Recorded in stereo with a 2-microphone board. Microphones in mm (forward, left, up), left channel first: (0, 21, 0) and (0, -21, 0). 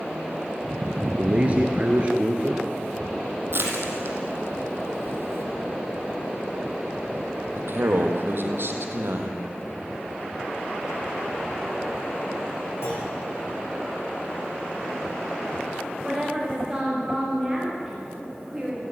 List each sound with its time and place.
1.2 s a man speaking: 30° right (ahead or behind), 1.9 m
3.5 s crushing: 60° right (ahead or behind), 3.5 m
7.6 s a man speaking: 60° right (ahead or behind), 3.5 m
12.8 s a clunk: 65° left (ahead or behind), 8.5 m
16.0 s a woman speaking: 10° right (ahead or behind), 9 m